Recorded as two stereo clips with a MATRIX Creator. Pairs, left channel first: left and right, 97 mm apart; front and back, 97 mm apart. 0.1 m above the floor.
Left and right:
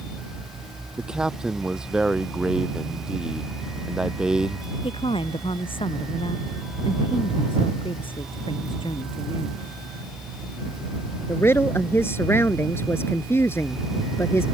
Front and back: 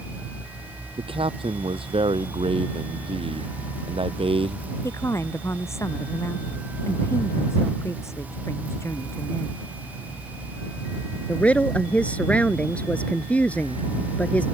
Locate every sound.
1.0 s a man speaking: 170° right
4.8 s a woman speaking: 60° left
11.3 s a woman speaking: 60° left